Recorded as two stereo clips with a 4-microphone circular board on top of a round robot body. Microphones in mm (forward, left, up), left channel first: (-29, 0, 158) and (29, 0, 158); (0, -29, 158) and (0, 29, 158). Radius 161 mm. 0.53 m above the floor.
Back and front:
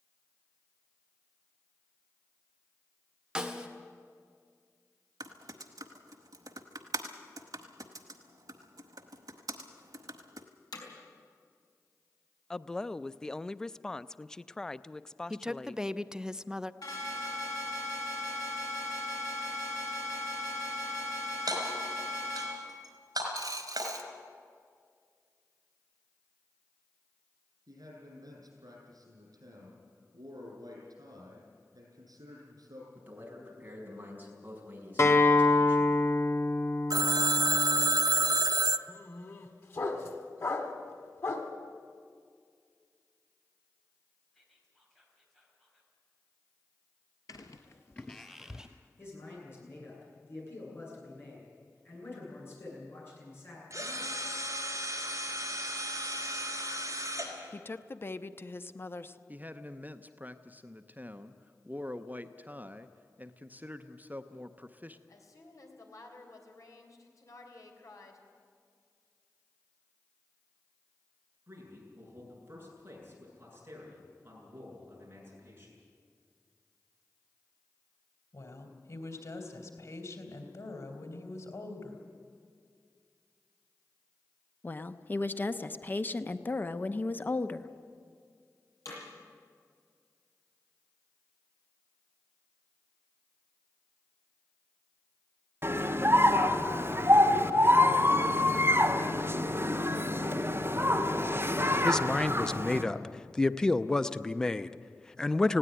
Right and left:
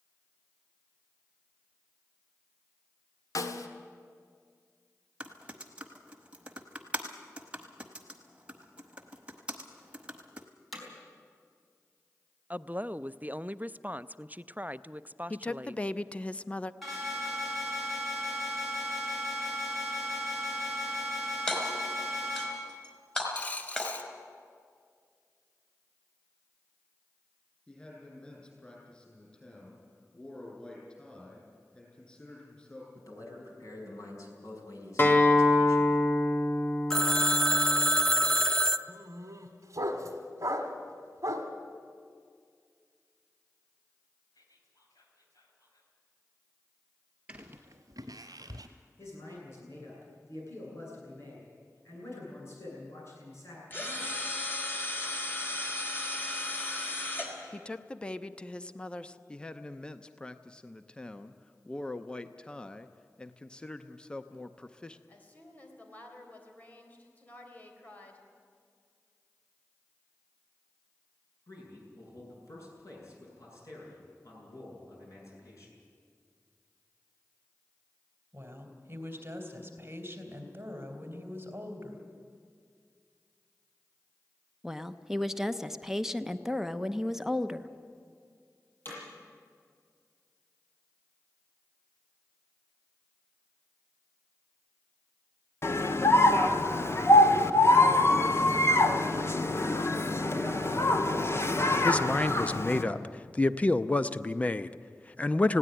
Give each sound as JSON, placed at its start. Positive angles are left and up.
{"t": 3.4, "sound": "a snare drum", "azimuth_deg": -80, "distance_m": 1.7}
{"t": 5.2, "sound": "typing on a keyboard", "azimuth_deg": 20, "distance_m": 0.7}
{"t": 10.7, "sound": "hammering", "azimuth_deg": 175, "distance_m": 4.5}
{"t": 12.5, "sound": "a woman speaking", "azimuth_deg": 110, "distance_m": 0.6}
{"t": 15.3, "sound": "a woman speaking", "azimuth_deg": -65, "distance_m": 0.8}
{"t": 16.8, "sound": "an alarm", "azimuth_deg": 180, "distance_m": 8.5}
{"t": 21.5, "sound": "hammering", "azimuth_deg": -15, "distance_m": 4.0}
{"t": 23.4, "sound": "a dropped coin", "azimuth_deg": -25, "distance_m": 0.8}
{"t": 27.7, "sound": "a man speaking", "azimuth_deg": -15, "distance_m": 8.5}
{"t": 33.0, "sound": "a man speaking", "azimuth_deg": -65, "distance_m": 5.5}
{"t": 35.0, "sound": "a guitar", "azimuth_deg": -140, "distance_m": 1.7}
{"t": 36.9, "sound": "a phone ringing", "azimuth_deg": -10, "distance_m": 0.7}
{"t": 38.9, "sound": "a dog barking", "azimuth_deg": 130, "distance_m": 1.4}
{"t": 44.3, "sound": "whispering", "azimuth_deg": -95, "distance_m": 5.0}
{"t": 47.3, "sound": "footsteps", "azimuth_deg": 160, "distance_m": 0.8}
{"t": 49.0, "sound": "a man speaking", "azimuth_deg": -130, "distance_m": 9.5}
{"t": 53.7, "sound": "a drill", "azimuth_deg": -35, "distance_m": 4.0}
{"t": 57.5, "sound": "a woman speaking", "azimuth_deg": -155, "distance_m": 1.0}
{"t": 59.3, "sound": "a man speaking", "azimuth_deg": -30, "distance_m": 0.9}
{"t": 65.1, "sound": "a woman speaking", "azimuth_deg": -155, "distance_m": 3.5}
{"t": 71.5, "sound": "a man speaking", "azimuth_deg": -55, "distance_m": 7.5}
{"t": 78.3, "sound": "a woman speaking", "azimuth_deg": 145, "distance_m": 3.0}
{"t": 84.6, "sound": "a woman speaking", "azimuth_deg": 165, "distance_m": 1.1}
{"t": 88.8, "sound": "hammering", "azimuth_deg": -145, "distance_m": 7.5}
{"t": 95.6, "sound": "a scream", "azimuth_deg": -50, "distance_m": 1.8}
{"t": 101.8, "sound": "a man speaking", "azimuth_deg": -115, "distance_m": 0.8}